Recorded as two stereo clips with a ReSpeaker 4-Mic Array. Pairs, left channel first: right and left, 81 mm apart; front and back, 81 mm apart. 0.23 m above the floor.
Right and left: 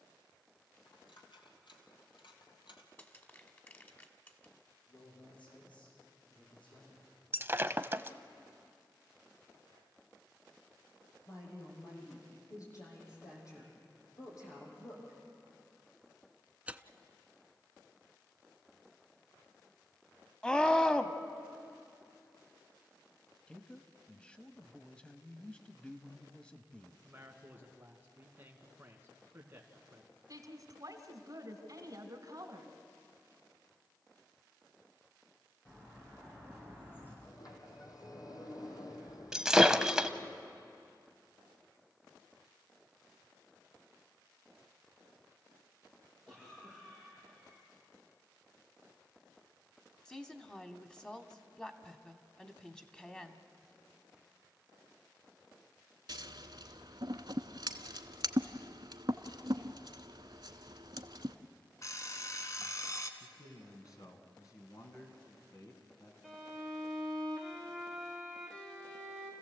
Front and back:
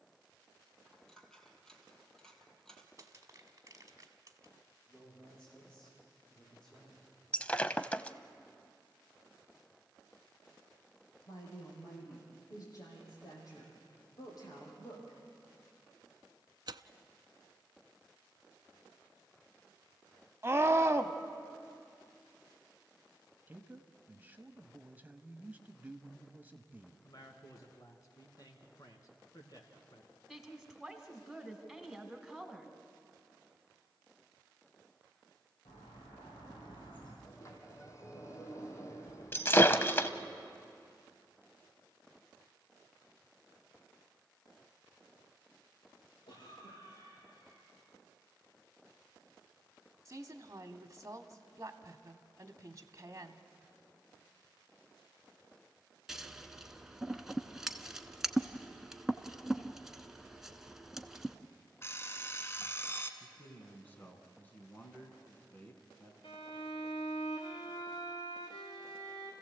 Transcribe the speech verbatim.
Mighty Almighty, his giant stature. Oh, Tao, look. Oh! Tinker, and show the boys how you used to do when you was a bee. Marigolds at last. We thank France for that present. They taste twice as good as any other color. Season highly with salt, black pepper, and a pinch of cayenne. Completing himself as he wandered through the faith heaven.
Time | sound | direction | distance
0.8 | a dropped coin | 85° right | 1.9 m
3.0 | crushing | 145° right | 1.7 m
4.9 | a man speaking | 80° right | 9.5 m
7.3 | breaking glass | 60° left | 0.5 m
11.3 | a woman speaking | 45° right | 7.5 m
16.7 | tearing paper | 160° left | 0.6 m
20.4 | a scream | 160° right | 1.1 m
23.5 | a man speaking | 150° right | 1.0 m
27.0 | a man speaking | 30° left | 2 m
30.3 | a woman speaking | 95° left | 2 m
35.6 | a bird | 25° right | 8 m
37.2 | a sliding door | 50° right | 2.5 m
39.3 | breaking glass | 15° left | 0.8 m
46.3 | a cough | 20° right | 9 m
50.0 | a woman speaking | 165° right | 1.2 m
56.1 | scissors | 95° left | 0.9 m
61.8 | an alarm clock | 50° right | 1.3 m
63.2 | a man speaking | 60° right | 3 m
66.2 | a violin | straight ahead | 3.5 m